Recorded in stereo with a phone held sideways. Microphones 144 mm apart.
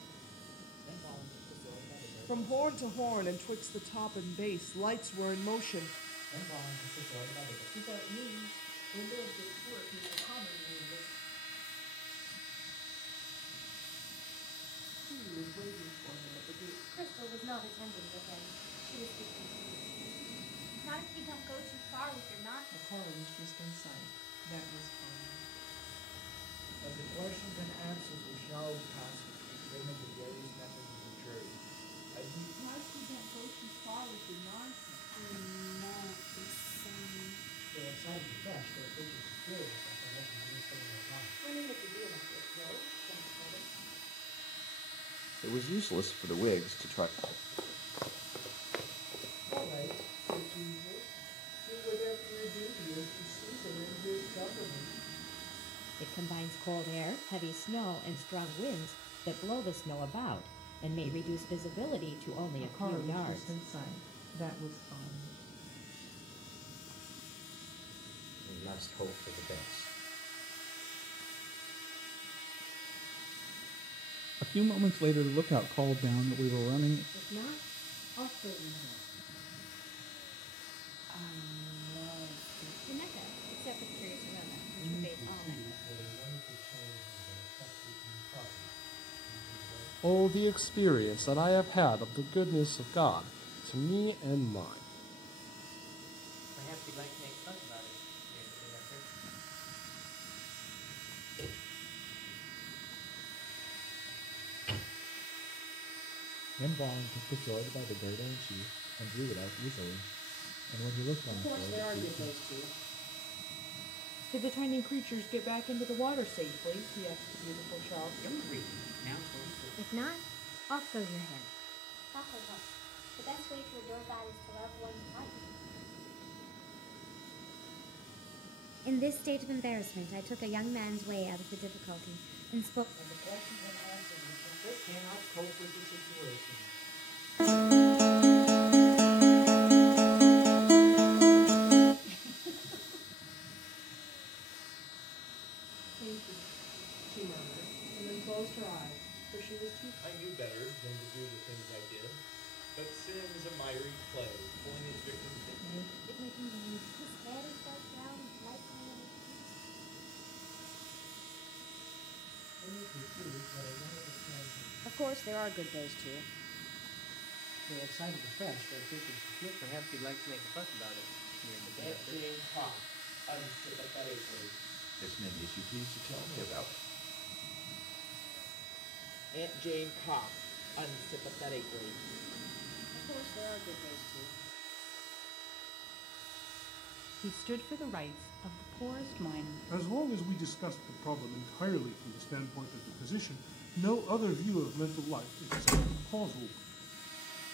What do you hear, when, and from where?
0.8 s a man speaking: 50° right (ahead or behind), 2.5 m; by 3.3 s 45° right (ahead or behind), 5 m
2.3 s a woman speaking: 65° left (ahead or behind), 1.1 m
6.3 s a man speaking: 25° right (ahead or behind), 6.5 m
7.7 s a woman speaking: centre (ahead or behind), 5.5 m
10.0 s a camera shutter: centre (ahead or behind), 3 m
15.0 s a woman speaking: 30° right (ahead or behind), 2.5 m
16.9 s a woman speaking: 5° right (ahead or behind), 8 m
20.8 s a woman speaking: 5° left (ahead or behind), 6.5 m
22.7 s a woman speaking: 55° left (ahead or behind), 3 m
26.8 s a man speaking: 15° right (ahead or behind), 4.5 m
32.6 s a woman speaking: 45° right (ahead or behind), 2.5 m
35.1 s a woman speaking: 45° left (ahead or behind), 3.5 m
37.7 s a man speaking: 50° right (ahead or behind), 6.5 m
41.4 s a woman speaking: 35° right (ahead or behind), 5 m
45.4 s a man speaking: 40° left (ahead or behind), 0.9 m
47.2 s running footsteps: 35° left (ahead or behind), 1.5 m; by 50.4 s 20° right (ahead or behind), 2.5 m
49.5 s a woman speaking: 35° left (ahead or behind), 4.5 m
56.0 s a woman speaking: 40° left (ahead or behind), 1.0 m
62.6 s a woman speaking: 15° right (ahead or behind), 1.7 m
68.5 s a man speaking: 70° left (ahead or behind), 3 m
74.4 s a man speaking: 40° right (ahead or behind), 0.6 m
77.1 s a woman speaking: 35° left (ahead or behind), 2 m
81.1 s a woman speaking: 25° right (ahead or behind), 2.5 m
82.9 s a woman speaking: 55° left (ahead or behind), 1.8 m
84.8 s a man speaking: 35° right (ahead or behind), 7 m
90.0 s a man speaking: 30° left (ahead or behind), 0.6 m
96.6 s a man speaking: 10° right (ahead or behind), 7 m
101.4 s a drawer: 5° left (ahead or behind), 7 m
106.6 s a man speaking: 60° left (ahead or behind), 0.8 m
111.3 s a woman speaking: 65° left (ahead or behind), 3 m
114.3 s a woman speaking: 35° left (ahead or behind), 1.9 m
118.2 s a man speaking: 75° left (ahead or behind), 3 m
119.8 s a woman speaking: 5° left (ahead or behind), 1.1 m
122.1 s a woman speaking: 30° right (ahead or behind), 6.5 m
128.8 s a woman speaking: 75° right (ahead or behind), 1.0 m
132.9 s a man speaking: 65° left (ahead or behind), 5 m
134.6 s a man speaking: 20° right (ahead or behind), 5 m
137.4 s a guitar: 15° right (ahead or behind), 1.0 m
142.0 s a giggle: 5° right (ahead or behind), 8.5 m
146.0 s a woman speaking: 30° left (ahead or behind), 3.5 m
150.0 s a man speaking: 55° left (ahead or behind), 4.5 m
155.6 s a woman speaking: 45° left (ahead or behind), 1.6 m
157.0 s a woman speaking: 25° right (ahead or behind), 3 m
162.6 s a man speaking: 5° right (ahead or behind), 6.5 m
164.8 s a woman speaking: 20° right (ahead or behind), 0.9 m
167.7 s a man speaking: 25° right (ahead or behind), 2.5 m
169.6 s a man speaking: 5° right (ahead or behind), 1.8 m
171.8 s a woman speaking: 40° left (ahead or behind), 5.5 m
175.0 s a man speaking: 5° left (ahead or behind), 4 m
179.3 s a woman speaking: 55° left (ahead or behind), 1.4 m
182.9 s a woman speaking: 70° left (ahead or behind), 2.5 m
187.2 s a woman speaking: 10° right (ahead or behind), 1.6 m
189.7 s a man speaking: 25° left (ahead or behind), 1.3 m
195.5 s a door slam: 15° left (ahead or behind), 1.0 m